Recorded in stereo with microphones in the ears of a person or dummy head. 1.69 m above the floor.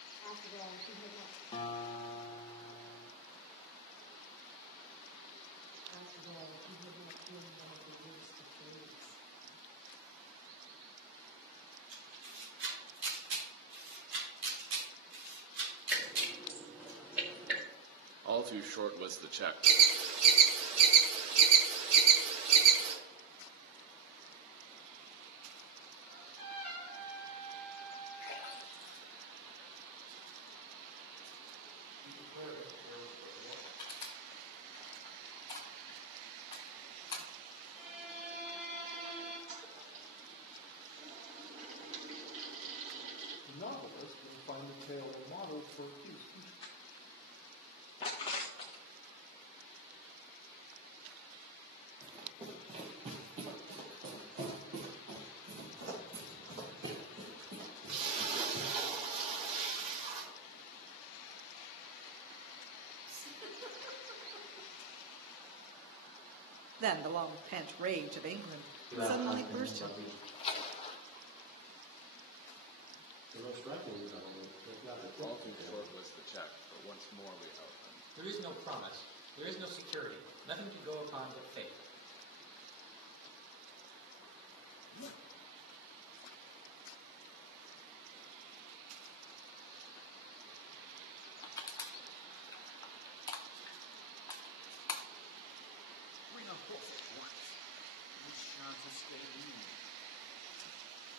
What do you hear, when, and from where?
0.2 s a woman speaking: 25° left (ahead or behind), 0.9 m
1.5 s a guitar: 35° left (ahead or behind), 1.3 m
5.9 s a woman speaking: 70° right (ahead or behind), 4 m
11.9 s a camera shutter: 65° right (ahead or behind), 3.5 m
15.9 s dripping: 5° right (ahead or behind), 1.6 m
18.2 s a man speaking: 60° right (ahead or behind), 0.5 m
19.6 s an alarm: 35° right (ahead or behind), 2.5 m
26.1 s a trumpet: 25° right (ahead or behind), 5.5 m
28.2 s a splash: 45° left (ahead or behind), 1.0 m
32.0 s a man speaking: 80° right, 3 m
33.6 s crushing: 30° left (ahead or behind), 1.5 m
37.8 s a violin: 40° right (ahead or behind), 2.5 m
39.5 s a toilet flushing: 45° right (ahead or behind), 3 m
43.5 s a man speaking: 45° left (ahead or behind), 0.7 m
46.6 s crushing: 35° left (ahead or behind), 1.6 m
52.0 s running footsteps: 20° right (ahead or behind), 2.5 m; by 58.8 s 55° right (ahead or behind), 6.5 m
57.9 s a splash: 35° right (ahead or behind), 2.5 m
63.1 s a giggle: 35° right (ahead or behind), 2.5 m
66.8 s a woman speaking: 40° right (ahead or behind), 0.5 m
68.9 s a man speaking: 25° right (ahead or behind), 5.5 m
70.2 s a splash: 35° left (ahead or behind), 0.9 m
73.3 s a man speaking: 20° right (ahead or behind), 3 m
75.2 s a man speaking: 20° left (ahead or behind), 0.8 m
78.2 s a man speaking: 30° right (ahead or behind), 1.6 m
84.8 s a zipper: 75° left (ahead or behind), 1.2 m
91.4 s crushing: 25° left (ahead or behind), 0.8 m
96.3 s a man speaking: 80° left, 1.0 m